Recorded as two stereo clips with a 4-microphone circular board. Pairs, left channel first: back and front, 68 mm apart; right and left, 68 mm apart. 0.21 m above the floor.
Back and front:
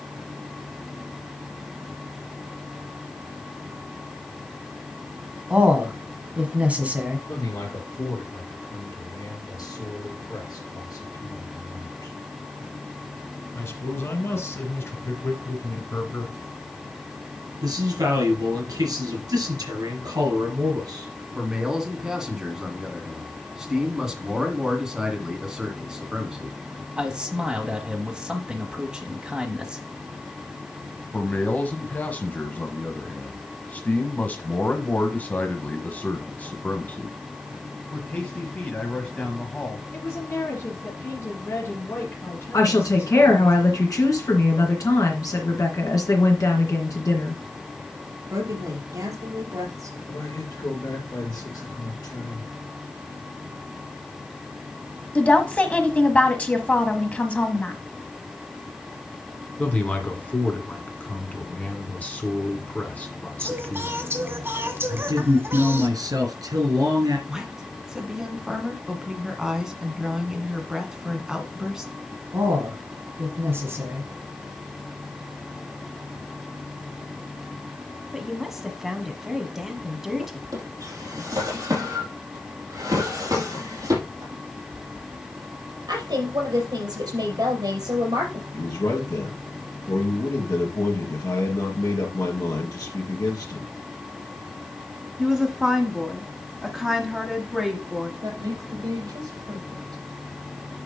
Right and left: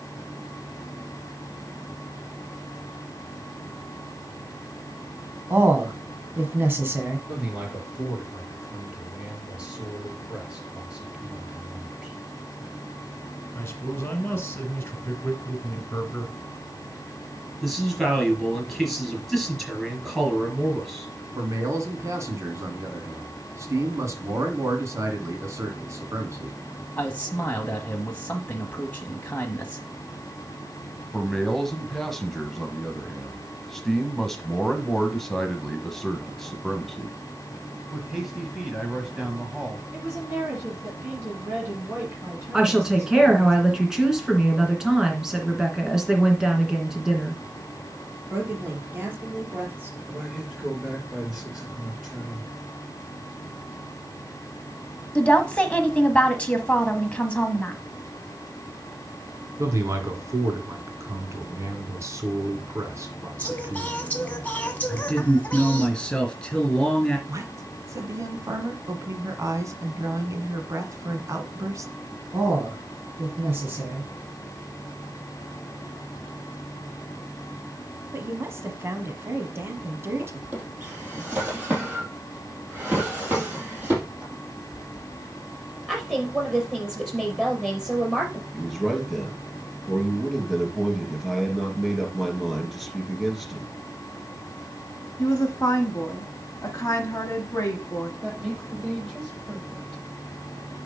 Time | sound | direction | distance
5.5 | a man speaking | 60° left | 1.7 m
7.3 | a man speaking | 165° left | 4 m
13.6 | a man speaking | 140° right | 2.5 m
17.6 | a man speaking | 5° left | 4.5 m
21.4 | a man speaking | 80° left | 2 m
27.0 | a man speaking | 65° right | 1.1 m
31.1 | a man speaking | 170° right | 1.0 m
37.9 | a man speaking | 165° left | 1.7 m
39.9 | a woman speaking | 145° left | 2 m
42.5 | a woman speaking | 170° left | 2.5 m
48.3 | a woman speaking | 30° left | 4 m
50.1 | a man speaking | 170° left | 3.5 m
55.1 | a woman speaking | 140° right | 1.4 m
59.6 | a man speaking | 115° left | 2 m
63.4 | singing | 30° right | 1.2 m
64.9 | a man speaking | 10° right | 3 m
67.3 | a woman speaking | 80° left | 1.6 m
72.3 | a man speaking | 45° left | 1.9 m
78.1 | a woman speaking | 80° left | 1.2 m
80.2 | a drawer | 30° left | 4 m
85.9 | a woman speaking | 10° left | 4.5 m
88.5 | a man speaking | 175° left | 3 m
95.2 | a woman speaking | 95° right | 1.1 m
98.2 | a woman speaking | 15° left | 6 m